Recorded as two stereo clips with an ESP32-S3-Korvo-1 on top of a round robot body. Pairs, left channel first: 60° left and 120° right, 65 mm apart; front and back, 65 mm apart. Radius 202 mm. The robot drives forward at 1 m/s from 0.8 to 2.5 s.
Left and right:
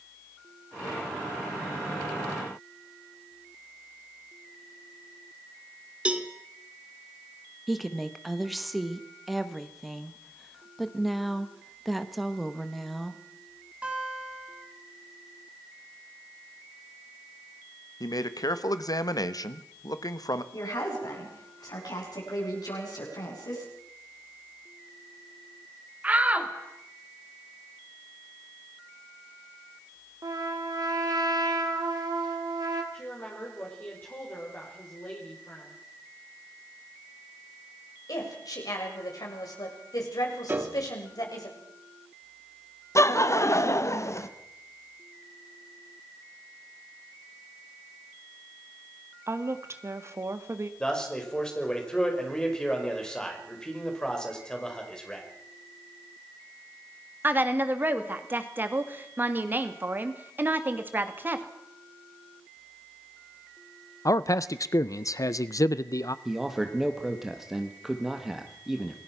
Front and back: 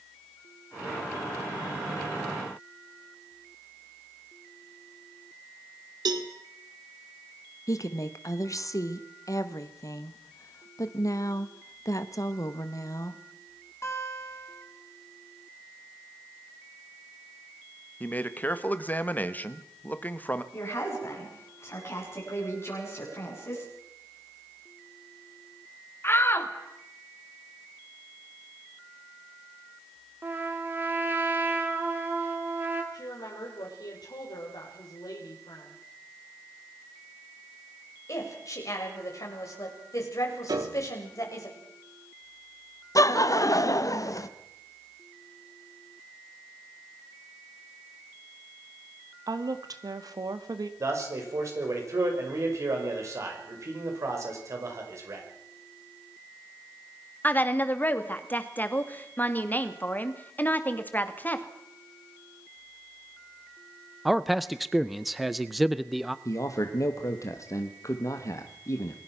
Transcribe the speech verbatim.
He could make others see everything, but now that's all over now. He made a careful examination, looking from your husband, sarcastically rejoined Sir Francis. Ow! She remembered what he had told her about his lady friend. If, she added with a tremulous lip, this dreadful suspicion that is a... I looked, therefore, for the... Thus, they force their way through it and reappear on the other side, repeating the process till the hut is wrecked. I've had another row with that death devil, my new name for him, and I think it's rather clever. Our past experience has exhibited the... He offered no protest and could not have, even if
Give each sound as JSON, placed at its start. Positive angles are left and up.
{"t": 6.0, "sound": "a cowbell", "azimuth_deg": 165, "distance_m": 1.5}
{"t": 7.7, "sound": "a woman speaking", "azimuth_deg": -30, "distance_m": 1.6}
{"t": 13.8, "sound": "a guitar", "azimuth_deg": -45, "distance_m": 5.0}
{"t": 18.0, "sound": "a man speaking", "azimuth_deg": 60, "distance_m": 1.5}
{"t": 20.5, "sound": "a woman speaking", "azimuth_deg": 50, "distance_m": 9.0}
{"t": 26.0, "sound": "a shout", "azimuth_deg": -55, "distance_m": 2.5}
{"t": 30.2, "sound": "a trumpet", "azimuth_deg": -120, "distance_m": 3.0}
{"t": 32.9, "sound": "a woman speaking", "azimuth_deg": 0, "distance_m": 4.5}
{"t": 38.1, "sound": "a woman speaking", "azimuth_deg": 35, "distance_m": 6.0}
{"t": 40.5, "sound": "a piano", "azimuth_deg": -175, "distance_m": 2.5}
{"t": 43.0, "sound": "laughter", "azimuth_deg": 25, "distance_m": 1.7}
{"t": 49.3, "sound": "a woman speaking", "azimuth_deg": -165, "distance_m": 1.9}
{"t": 50.8, "sound": "a man speaking", "azimuth_deg": 140, "distance_m": 5.0}
{"t": 57.2, "sound": "a woman speaking", "azimuth_deg": -60, "distance_m": 2.0}
{"t": 64.0, "sound": "a man speaking", "azimuth_deg": 90, "distance_m": 0.6}
{"t": 66.2, "sound": "a man speaking", "azimuth_deg": -35, "distance_m": 1.6}